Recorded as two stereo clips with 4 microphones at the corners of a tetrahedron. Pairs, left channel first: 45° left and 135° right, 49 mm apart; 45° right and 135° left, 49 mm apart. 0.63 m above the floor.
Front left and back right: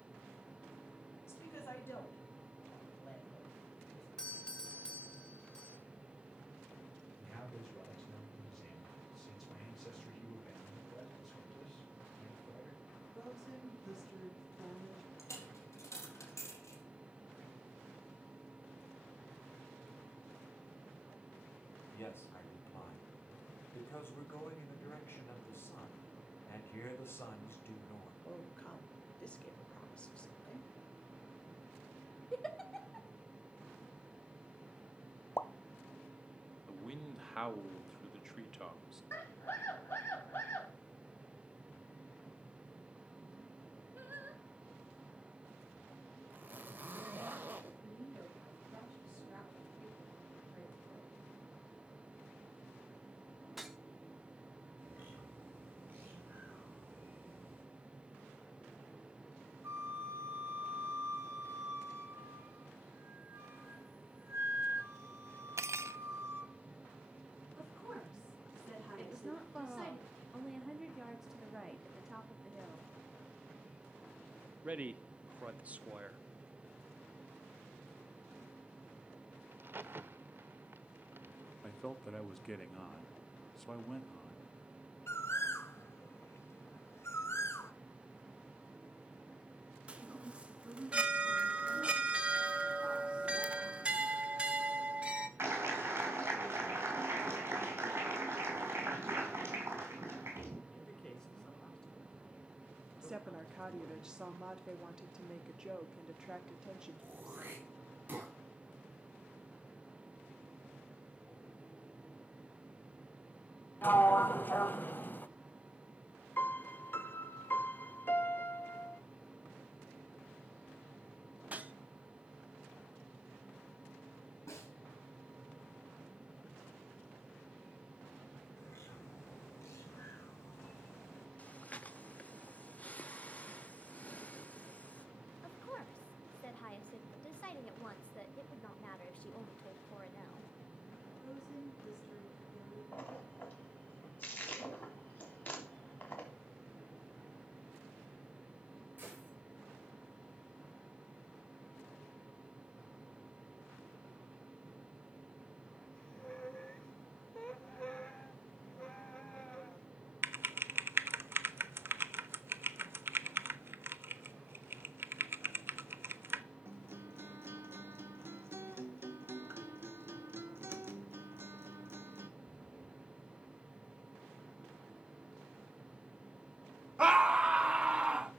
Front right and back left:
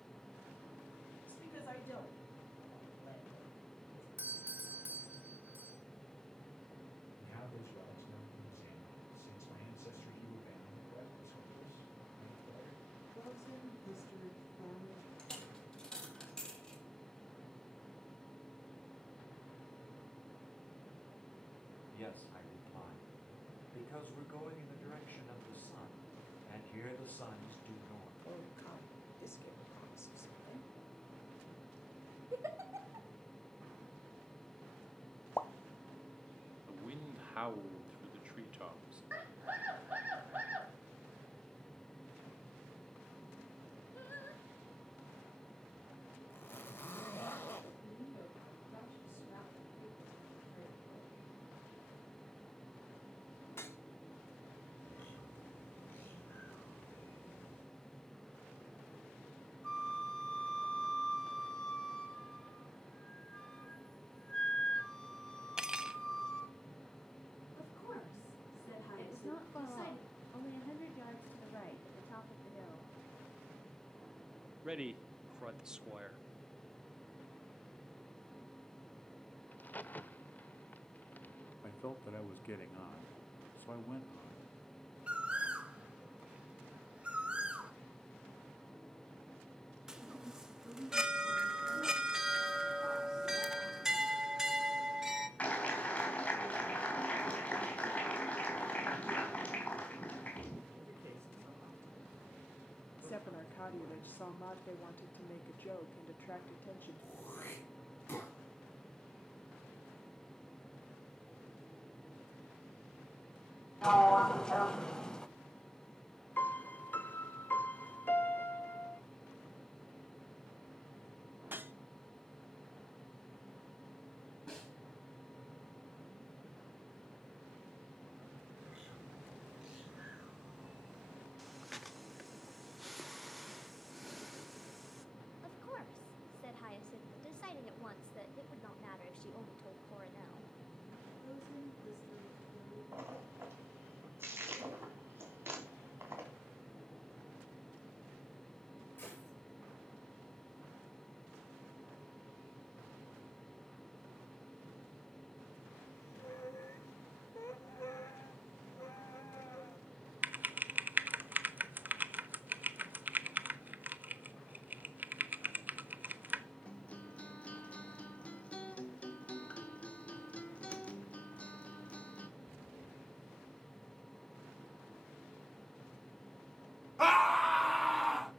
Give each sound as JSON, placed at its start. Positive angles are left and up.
{"t": 1.3, "sound": "a woman speaking", "azimuth_deg": 15, "distance_m": 3.5}
{"t": 4.2, "sound": "a doorbell", "azimuth_deg": 110, "distance_m": 1.8}
{"t": 7.2, "sound": "a man speaking", "azimuth_deg": -50, "distance_m": 3.0}
{"t": 13.1, "sound": "a woman speaking", "azimuth_deg": -55, "distance_m": 4.5}
{"t": 15.2, "sound": "a dropped coin", "azimuth_deg": 35, "distance_m": 3.5}
{"t": 21.9, "sound": "a man speaking", "azimuth_deg": 10, "distance_m": 3.5}
{"t": 28.2, "sound": "a woman speaking", "azimuth_deg": -20, "distance_m": 2.0}
{"t": 32.3, "sound": "a giggle", "azimuth_deg": 120, "distance_m": 1.7}
{"t": 35.4, "sound": "a pop", "azimuth_deg": 10, "distance_m": 0.7}
{"t": 36.7, "sound": "a man speaking", "azimuth_deg": 160, "distance_m": 1.1}
{"t": 39.1, "sound": "a scream", "azimuth_deg": 80, "distance_m": 3.5}
{"t": 44.0, "sound": "singing", "azimuth_deg": -90, "distance_m": 1.3}
{"t": 46.3, "sound": "a zipper", "azimuth_deg": -85, "distance_m": 1.6}
{"t": 47.8, "sound": "a woman speaking", "azimuth_deg": -80, "distance_m": 5.5}
{"t": 53.5, "sound": "a whoosh", "azimuth_deg": -50, "distance_m": 1.0}
{"t": 54.8, "sound": "a bird", "azimuth_deg": -90, "distance_m": 6.0}
{"t": 59.6, "sound": "a flute", "azimuth_deg": -115, "distance_m": 2.0}
{"t": 65.6, "sound": "cutlery clinking", "azimuth_deg": -150, "distance_m": 0.5}
{"t": 67.5, "sound": "a woman speaking", "azimuth_deg": -70, "distance_m": 8.5}
{"t": 69.0, "sound": "a woman speaking", "azimuth_deg": -60, "distance_m": 1.1}
{"t": 74.6, "sound": "a man speaking", "azimuth_deg": -165, "distance_m": 0.6}
{"t": 79.5, "sound": "a crack", "azimuth_deg": -95, "distance_m": 0.6}
{"t": 81.6, "sound": "a man speaking", "azimuth_deg": -40, "distance_m": 0.9}
{"t": 85.1, "sound": "a bird", "azimuth_deg": 70, "distance_m": 0.9}
{"t": 89.9, "sound": "a chime", "azimuth_deg": -160, "distance_m": 1.0}
{"t": 95.4, "sound": "a clap", "azimuth_deg": -105, "distance_m": 3.5}
{"t": 100.7, "sound": "a man speaking", "azimuth_deg": 115, "distance_m": 3.0}
{"t": 103.0, "sound": "a woman speaking", "azimuth_deg": -70, "distance_m": 0.8}
{"t": 107.0, "sound": "throat clearing", "azimuth_deg": -90, "distance_m": 4.0}
{"t": 113.8, "sound": "a sliding door", "azimuth_deg": 25, "distance_m": 0.5}
{"t": 116.4, "sound": "a piano", "azimuth_deg": 5, "distance_m": 0.6}
{"t": 121.4, "sound": "a whoosh", "azimuth_deg": 170, "distance_m": 0.7}
{"t": 124.5, "sound": "a snare drum", "azimuth_deg": 35, "distance_m": 4.0}
{"t": 128.6, "sound": "a bird", "azimuth_deg": 60, "distance_m": 4.0}
{"t": 131.4, "sound": "breathing", "azimuth_deg": 45, "distance_m": 0.7}
{"t": 135.4, "sound": "a woman speaking", "azimuth_deg": 10, "distance_m": 0.9}
{"t": 141.2, "sound": "a woman speaking", "azimuth_deg": -60, "distance_m": 8.0}
{"t": 142.9, "sound": "a splash", "azimuth_deg": 95, "distance_m": 3.0}
{"t": 149.0, "sound": "a gunshot", "azimuth_deg": -90, "distance_m": 5.0}
{"t": 155.9, "sound": "a squeak", "azimuth_deg": -25, "distance_m": 0.8}
{"t": 160.2, "sound": "typing on a keyboard", "azimuth_deg": -170, "distance_m": 0.5}
{"t": 166.7, "sound": "a guitar", "azimuth_deg": -105, "distance_m": 0.9}
{"t": 172.4, "sound": "knocking", "azimuth_deg": -50, "distance_m": 4.5}
{"t": 177.0, "sound": "a scream", "azimuth_deg": -135, "distance_m": 0.6}